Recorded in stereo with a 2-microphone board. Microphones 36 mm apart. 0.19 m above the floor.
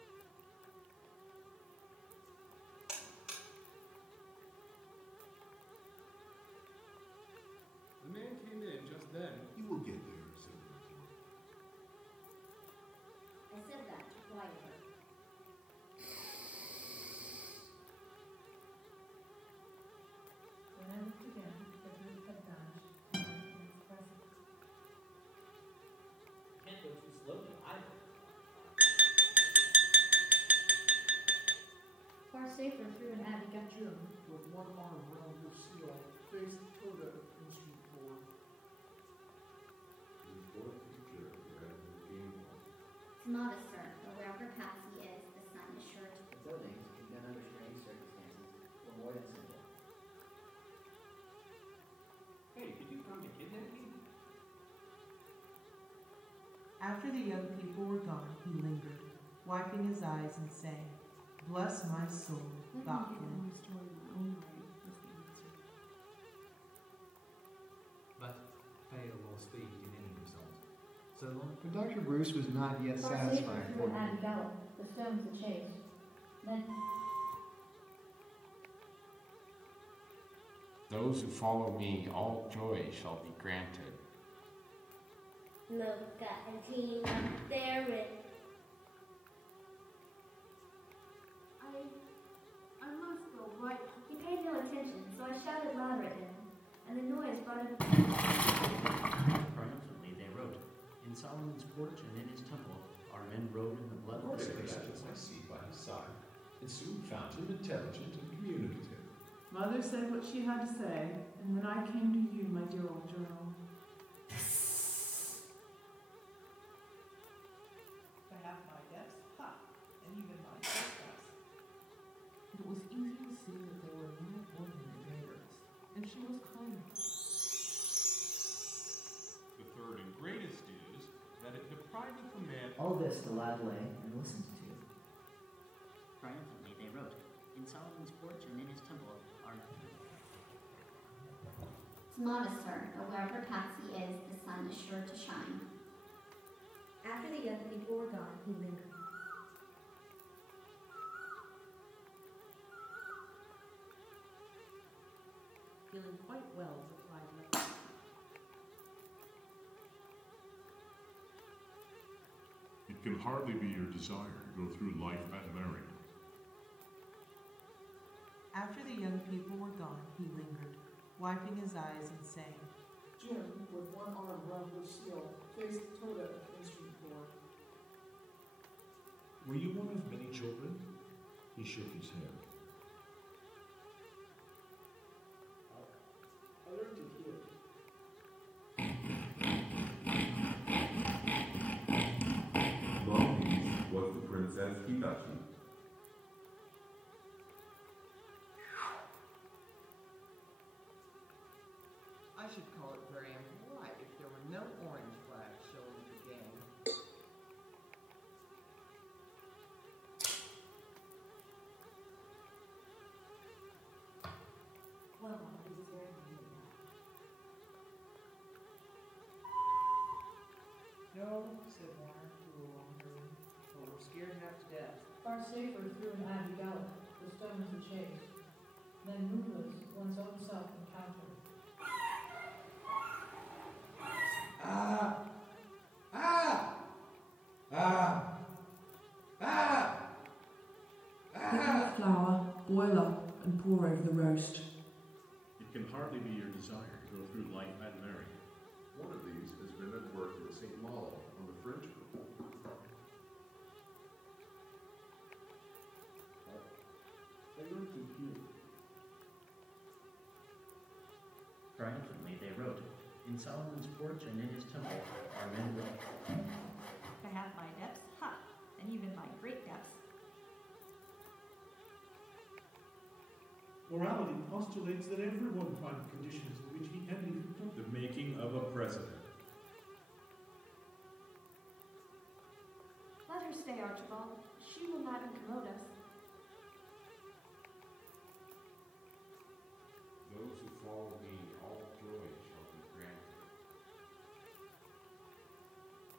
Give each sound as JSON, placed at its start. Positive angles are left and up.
{"t": 2.9, "sound": "a buzzer", "side_deg": -10, "distance_m": 5.0}
{"t": 8.0, "sound": "a man speaking", "side_deg": 15, "distance_m": 2.0}
{"t": 9.6, "sound": "a man speaking", "side_deg": 35, "distance_m": 1.4}
{"t": 13.5, "sound": "a woman speaking", "side_deg": -10, "distance_m": 4.5}
{"t": 16.0, "sound": "breathing", "side_deg": -35, "distance_m": 1.4}
{"t": 20.8, "sound": "a woman speaking", "side_deg": -70, "distance_m": 4.5}
{"t": 23.1, "sound": "a guitar", "side_deg": -10, "distance_m": 1.6}
{"t": 26.5, "sound": "a man speaking", "side_deg": -10, "distance_m": 5.0}
{"t": 28.8, "sound": "tapping", "side_deg": -40, "distance_m": 0.6}
{"t": 32.3, "sound": "a woman speaking", "side_deg": -30, "distance_m": 4.0}
{"t": 33.7, "sound": "a woman speaking", "side_deg": -50, "distance_m": 2.5}
{"t": 40.2, "sound": "a man speaking", "side_deg": -15, "distance_m": 3.0}
{"t": 43.2, "sound": "a woman speaking", "side_deg": -35, "distance_m": 4.0}
{"t": 46.3, "sound": "a man speaking", "side_deg": -65, "distance_m": 5.0}
{"t": 52.5, "sound": "a man speaking", "side_deg": 25, "distance_m": 4.0}
{"t": 56.8, "sound": "a woman speaking", "side_deg": -25, "distance_m": 1.1}
{"t": 62.7, "sound": "a woman speaking", "side_deg": 45, "distance_m": 1.3}
{"t": 68.2, "sound": "a man speaking", "side_deg": 30, "distance_m": 1.6}
{"t": 71.6, "sound": "a man speaking", "side_deg": -30, "distance_m": 1.4}
{"t": 73.0, "sound": "a woman speaking", "side_deg": -65, "distance_m": 5.5}
{"t": 76.7, "sound": "a flute", "side_deg": -20, "distance_m": 0.6}
{"t": 80.9, "sound": "a man speaking", "side_deg": -10, "distance_m": 1.0}
{"t": 85.7, "sound": "singing", "side_deg": -75, "distance_m": 2.0}
{"t": 87.0, "sound": "a gunshot", "side_deg": 25, "distance_m": 1.3}
{"t": 91.6, "sound": "a woman speaking", "side_deg": 35, "distance_m": 2.0}
{"t": 94.1, "sound": "a woman speaking", "side_deg": -55, "distance_m": 2.0}
{"t": 97.8, "sound": "boiling", "side_deg": 40, "distance_m": 0.7}
{"t": 99.5, "sound": "a man speaking", "side_deg": 0, "distance_m": 1.8}
{"t": 104.1, "sound": "a man speaking", "side_deg": 0, "distance_m": 4.5}
{"t": 109.5, "sound": "a woman speaking", "side_deg": -25, "distance_m": 2.5}
{"t": 114.3, "sound": "a hiss", "side_deg": -30, "distance_m": 5.0}
{"t": 118.3, "sound": "a woman speaking", "side_deg": 15, "distance_m": 4.5}
{"t": 120.6, "sound": "dishes clattering", "side_deg": -5, "distance_m": 3.0}
{"t": 122.5, "sound": "a woman speaking", "side_deg": 15, "distance_m": 1.6}
{"t": 127.0, "sound": "a chime", "side_deg": -25, "distance_m": 0.7}
{"t": 129.6, "sound": "a man speaking", "side_deg": 20, "distance_m": 1.2}
{"t": 132.8, "sound": "a man speaking", "side_deg": -45, "distance_m": 3.0}
{"t": 136.2, "sound": "a man speaking", "side_deg": 25, "distance_m": 1.3}
{"t": 139.7, "sound": "boiling", "side_deg": -15, "distance_m": 5.5}
{"t": 142.1, "sound": "a woman speaking", "side_deg": -10, "distance_m": 5.5}
{"t": 147.0, "sound": "a woman speaking", "side_deg": -45, "distance_m": 4.0}
{"t": 148.9, "sound": "a bird", "side_deg": 10, "distance_m": 0.8}
{"t": 155.9, "sound": "a woman speaking", "side_deg": -50, "distance_m": 1.8}
{"t": 157.5, "sound": "breaking glass", "side_deg": 0, "distance_m": 3.0}
{"t": 162.9, "sound": "a man speaking", "side_deg": 5, "distance_m": 1.1}
{"t": 168.5, "sound": "a woman speaking", "side_deg": 25, "distance_m": 1.1}
{"t": 173.2, "sound": "a woman speaking", "side_deg": -10, "distance_m": 5.0}
{"t": 179.4, "sound": "a man speaking", "side_deg": 10, "distance_m": 1.6}
{"t": 185.7, "sound": "a man speaking", "side_deg": -20, "distance_m": 3.5}
{"t": 188.8, "sound": "sawing", "side_deg": 45, "distance_m": 1.0}
{"t": 192.9, "sound": "a man speaking", "side_deg": -55, "distance_m": 2.0}
{"t": 198.6, "sound": "a whoosh", "side_deg": 45, "distance_m": 1.7}
{"t": 202.4, "sound": "a woman speaking", "side_deg": -30, "distance_m": 1.8}
{"t": 206.9, "sound": "a cowbell", "side_deg": -85, "distance_m": 0.6}
{"t": 210.2, "sound": "a camera shutter", "side_deg": -10, "distance_m": 3.0}
{"t": 215.2, "sound": "a woman speaking", "side_deg": -65, "distance_m": 3.5}
{"t": 219.4, "sound": "a flute", "side_deg": -35, "distance_m": 4.0}
{"t": 221.1, "sound": "a woman speaking", "side_deg": 15, "distance_m": 3.0}
{"t": 225.2, "sound": "a woman speaking", "side_deg": -60, "distance_m": 6.0}
{"t": 231.8, "sound": "a squeak", "side_deg": -60, "distance_m": 5.0}
{"t": 234.6, "sound": "a scream", "side_deg": 20, "distance_m": 3.5}
{"t": 241.5, "sound": "a woman speaking", "side_deg": 55, "distance_m": 2.0}
{"t": 245.6, "sound": "a man speaking", "side_deg": 30, "distance_m": 2.0}
{"t": 248.9, "sound": "a man speaking", "side_deg": -30, "distance_m": 3.0}
{"t": 252.1, "sound": "knocking", "side_deg": 5, "distance_m": 3.0}
{"t": 256.5, "sound": "a man speaking", "side_deg": 30, "distance_m": 2.0}
{"t": 261.8, "sound": "a man speaking", "side_deg": -30, "distance_m": 2.5}
{"t": 264.8, "sound": "scissors", "side_deg": 30, "distance_m": 1.5}
{"t": 267.2, "sound": "a woman speaking", "side_deg": 40, "distance_m": 1.3}
{"t": 273.9, "sound": "a man speaking", "side_deg": -25, "distance_m": 3.5}
{"t": 277.8, "sound": "a man speaking", "side_deg": -15, "distance_m": 3.0}
{"t": 283.3, "sound": "a woman speaking", "side_deg": -35, "distance_m": 1.8}
{"t": 290.2, "sound": "a man speaking", "side_deg": -5, "distance_m": 3.0}